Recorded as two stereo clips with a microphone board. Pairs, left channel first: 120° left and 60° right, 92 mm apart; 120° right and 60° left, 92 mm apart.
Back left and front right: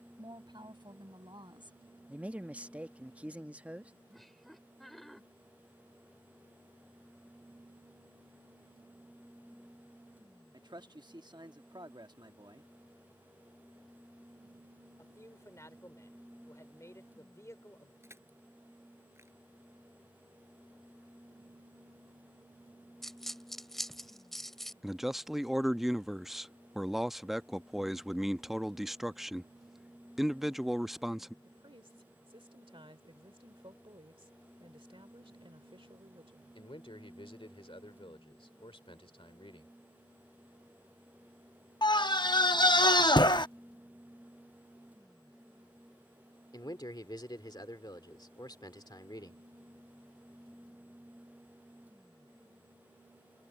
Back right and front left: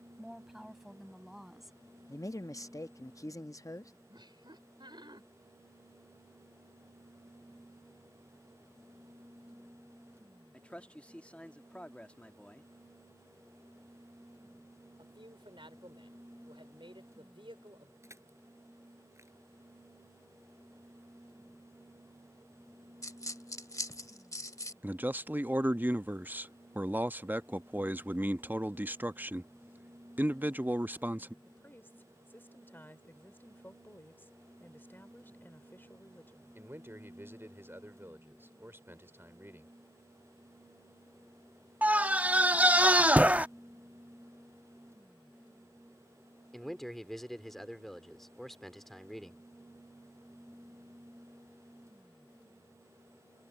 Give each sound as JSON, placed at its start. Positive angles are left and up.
{"t": 0.2, "sound": "a woman speaking", "azimuth_deg": -25}
{"t": 2.1, "sound": "a man speaking", "azimuth_deg": -125}
{"t": 4.1, "sound": "laughter", "azimuth_deg": 30}
{"t": 10.5, "sound": "a man speaking", "azimuth_deg": -45}
{"t": 15.0, "sound": "a man speaking", "azimuth_deg": 65}
{"t": 18.0, "sound": "crushing", "azimuth_deg": 0}
{"t": 23.0, "sound": "a dropped coin", "azimuth_deg": -155}
{"t": 24.8, "sound": "a man speaking", "azimuth_deg": 25}
{"t": 31.4, "sound": "a woman speaking", "azimuth_deg": -55}
{"t": 36.5, "sound": "a man speaking", "azimuth_deg": 120}
{"t": 41.8, "sound": "a scream", "azimuth_deg": 130}
{"t": 46.5, "sound": "a man speaking", "azimuth_deg": 155}